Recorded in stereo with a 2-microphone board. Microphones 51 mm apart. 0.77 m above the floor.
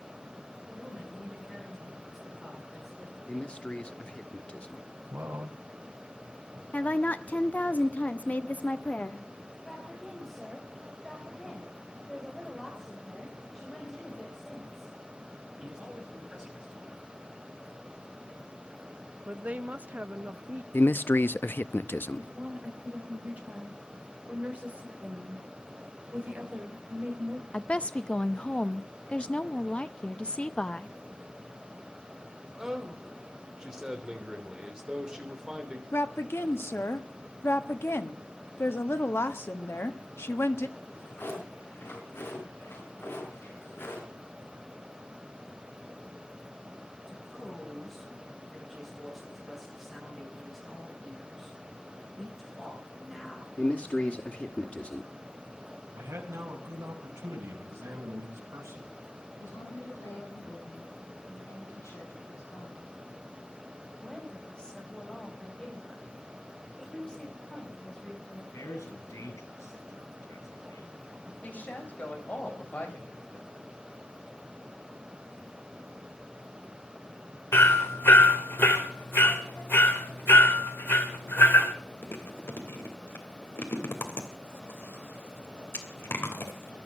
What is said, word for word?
The mysteries of hypnotism. Well, have I not ten thousand times made this my prayer? Doctor King, sir. Doctor King. There's a little lots in there. She went in good since. He's always impressed with. But they must have enough people. The mysteries of hypnotism. One at the computer trial, or nurses sleeping, with the other make more. I'd best be going home. There's no more light here to see by. Oh, she said lingeringly, as though she were finding... Rap again, sir. Rap again. There's a little lass in there. She went in... The mysteries of hypnotism. I had now a good opportunity of examining his person. Bears are dangerous. They shan't go at all if I can.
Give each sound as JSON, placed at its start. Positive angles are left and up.
{"t": 0.7, "sound": "a woman speaking", "side_deg": 0, "distance_m": 10.0}
{"t": 3.3, "sound": "a man speaking", "side_deg": 25, "distance_m": 1.3}
{"t": 5.1, "sound": "a man speaking", "side_deg": -55, "distance_m": 5.5}
{"t": 6.7, "sound": "a woman speaking", "side_deg": 30, "distance_m": 1.3}
{"t": 9.6, "sound": "a woman speaking", "side_deg": 5, "distance_m": 3.5}
{"t": 15.6, "sound": "a man speaking", "side_deg": -15, "distance_m": 8.5}
{"t": 19.3, "sound": "a woman speaking", "side_deg": -35, "distance_m": 0.7}
{"t": 20.7, "sound": "a man speaking", "side_deg": 45, "distance_m": 0.6}
{"t": 22.1, "sound": "a woman speaking", "side_deg": -25, "distance_m": 3.5}
{"t": 27.5, "sound": "a woman speaking", "side_deg": 20, "distance_m": 0.7}
{"t": 32.6, "sound": "a man speaking", "side_deg": -10, "distance_m": 3.0}
{"t": 35.9, "sound": "a woman speaking", "side_deg": 55, "distance_m": 1.5}
{"t": 40.8, "sound": "a drawer", "side_deg": 55, "distance_m": 6.0}
{"t": 47.1, "sound": "a woman speaking", "side_deg": 0, "distance_m": 9.5}
{"t": 53.6, "sound": "a man speaking", "side_deg": 30, "distance_m": 1.5}
{"t": 55.9, "sound": "a man speaking", "side_deg": -75, "distance_m": 4.5}
{"t": 59.4, "sound": "a woman speaking", "side_deg": 80, "distance_m": 8.0}
{"t": 64.0, "sound": "a woman speaking", "side_deg": 15, "distance_m": 5.0}
{"t": 68.5, "sound": "a man speaking", "side_deg": 80, "distance_m": 8.0}
{"t": 71.4, "sound": "a woman speaking", "side_deg": 35, "distance_m": 4.5}
{"t": 77.5, "sound": "hammering", "side_deg": 50, "distance_m": 2.5}
{"t": 82.0, "sound": "chewing", "side_deg": 50, "distance_m": 2.5}